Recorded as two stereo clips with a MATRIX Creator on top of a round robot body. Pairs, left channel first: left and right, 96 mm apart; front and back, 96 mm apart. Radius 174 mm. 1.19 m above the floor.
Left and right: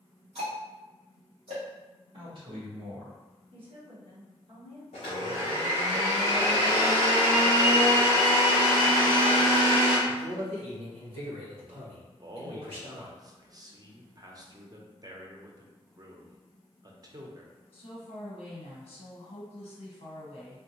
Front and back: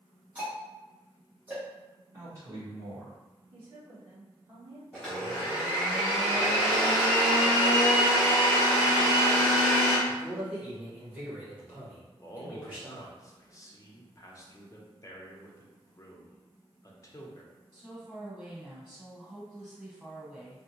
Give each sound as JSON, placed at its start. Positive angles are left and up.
{"t": 0.3, "sound": "ticking", "azimuth_deg": -105, "distance_m": 0.7}
{"t": 2.1, "sound": "a man speaking", "azimuth_deg": -125, "distance_m": 1.8}
{"t": 3.5, "sound": "a woman speaking", "azimuth_deg": -120, "distance_m": 1.4}
{"t": 4.9, "sound": "a blender", "azimuth_deg": 90, "distance_m": 1.0}
{"t": 10.1, "sound": "a man speaking", "azimuth_deg": -105, "distance_m": 1.3}
{"t": 12.2, "sound": "a man speaking", "azimuth_deg": -50, "distance_m": 0.9}
{"t": 17.7, "sound": "a woman speaking", "azimuth_deg": 105, "distance_m": 1.0}